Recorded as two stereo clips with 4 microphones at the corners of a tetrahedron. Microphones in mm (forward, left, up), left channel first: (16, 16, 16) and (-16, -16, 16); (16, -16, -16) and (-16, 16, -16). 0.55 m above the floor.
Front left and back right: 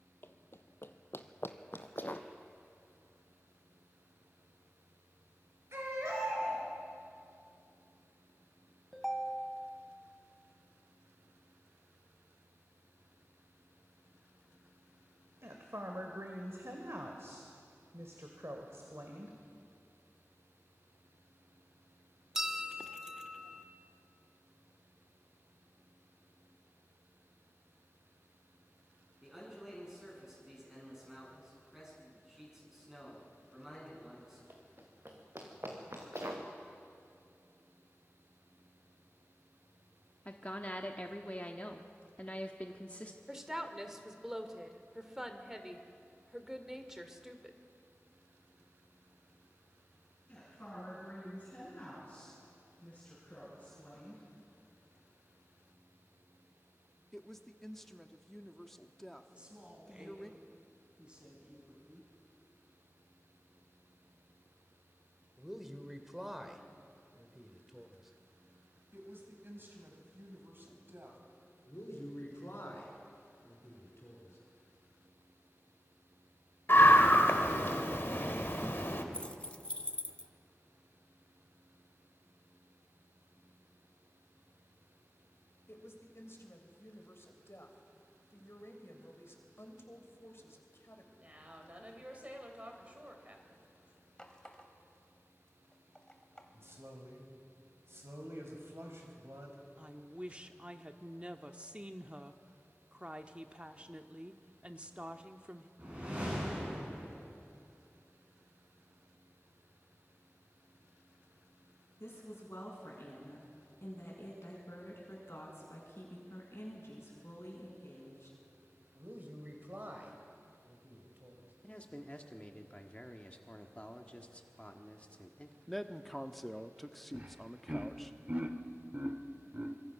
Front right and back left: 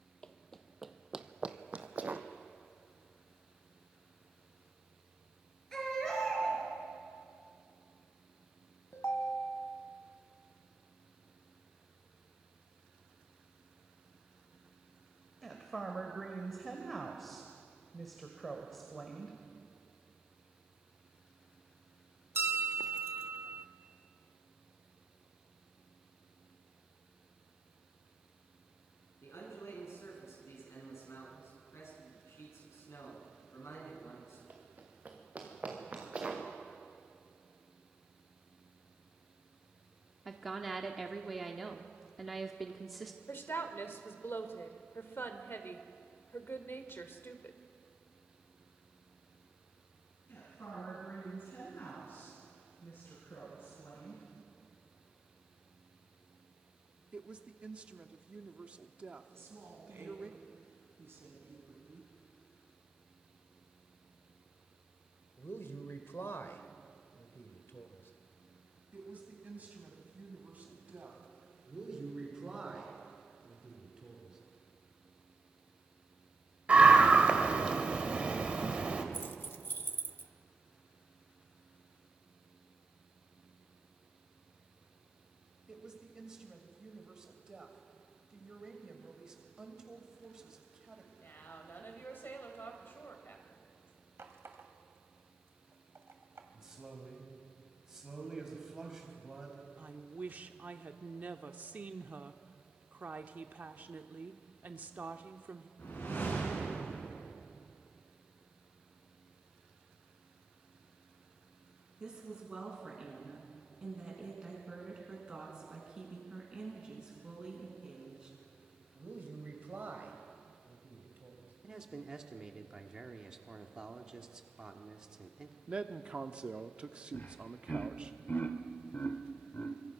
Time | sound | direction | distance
0.2 | running footsteps | 25° left | 0.9 m
5.7 | a baby crying | 125° right | 5.5 m
8.9 | a ringtone | 45° right | 1.9 m
15.4 | a woman speaking | 135° right | 1.9 m
22.4 | a bell | 145° left | 0.9 m
29.2 | a man speaking | 55° right | 7 m
34.5 | running footsteps | 175° right | 3.5 m
40.2 | a woman speaking | 45° left | 1.0 m
43.3 | a woman speaking | 55° right | 1.7 m
50.3 | a woman speaking | 15° right | 7.5 m
57.1 | a woman speaking | 120° left | 0.9 m
59.3 | a woman speaking | 155° left | 4.5 m
65.4 | a man speaking | 50° right | 1.9 m
68.9 | a woman speaking | 175° right | 4 m
71.7 | a man speaking | 60° left | 6.5 m
76.7 | a scream | 75° left | 2.5 m
79.1 | keys jangling | 15° right | 0.6 m
85.7 | a woman speaking | 60° left | 3 m
91.2 | a woman speaking | 80° right | 3 m
94.2 | a running tap | 115° left | 1.9 m
96.5 | a man speaking | 150° right | 4 m
99.8 | a woman speaking | 170° left | 1.0 m
105.8 | a whoosh | 80° right | 6.5 m
112.0 | a woman speaking | 65° left | 6 m
119.0 | a man speaking | straight behind | 3 m
121.6 | a man speaking | 75° left | 1.4 m
125.7 | a man speaking | 125° left | 0.8 m
127.1 | laughter | 85° right | 1.4 m